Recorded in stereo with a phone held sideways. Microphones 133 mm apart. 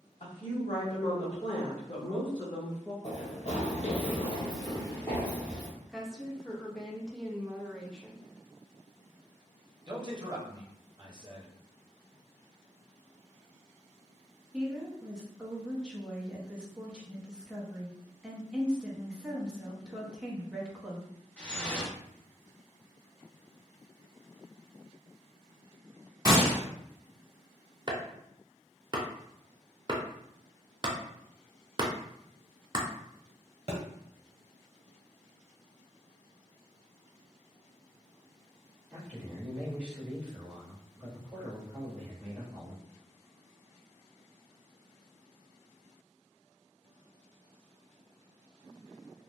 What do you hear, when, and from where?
0.2 s a woman speaking: 65° left (ahead or behind), 1.5 m; by 2.9 s 15° left (ahead or behind), 0.9 m
3.0 s running footsteps: 60° left (ahead or behind), 1.4 m; by 5.7 s 5° left (ahead or behind), 1.1 m
5.9 s a woman speaking: 5° left (ahead or behind), 0.7 m
9.9 s a man speaking: 35° right (ahead or behind), 0.7 m
14.5 s a woman speaking: 5° right (ahead or behind), 0.8 m
21.4 s dripping: 10° left (ahead or behind), 0.8 m
26.2 s a gunshot: 30° right (ahead or behind), 1.7 m
27.9 s chopping: 35° right (ahead or behind), 0.6 m
33.7 s a thud: 55° right (ahead or behind), 0.8 m
38.9 s a man speaking: 10° right (ahead or behind), 1.7 m